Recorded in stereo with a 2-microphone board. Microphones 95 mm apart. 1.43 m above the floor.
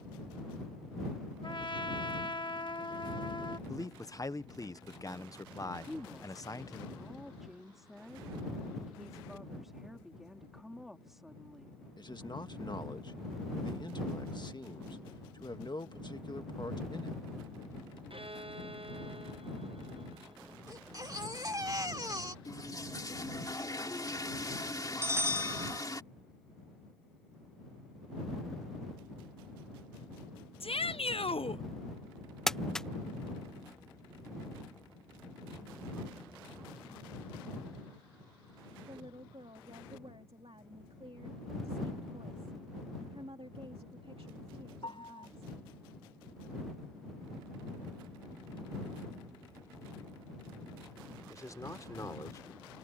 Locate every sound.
1.4 s a trumpet: 55° left (ahead or behind)
3.7 s a man speaking: 40° left (ahead or behind)
5.9 s a woman speaking: 5° right (ahead or behind)
12.0 s a man speaking: 50° left (ahead or behind)
18.1 s a violin: 75° right (ahead or behind)
20.7 s a baby crying: 40° right (ahead or behind)
22.4 s a toilet flushing: 40° left (ahead or behind)
25.0 s a bell: 30° right (ahead or behind)
30.6 s a shout: 80° left
32.5 s crumpling: 5° left (ahead or behind)
38.9 s a woman speaking: 80° right
44.8 s a piano: 65° left (ahead or behind)
51.3 s a man speaking: 35° left (ahead or behind)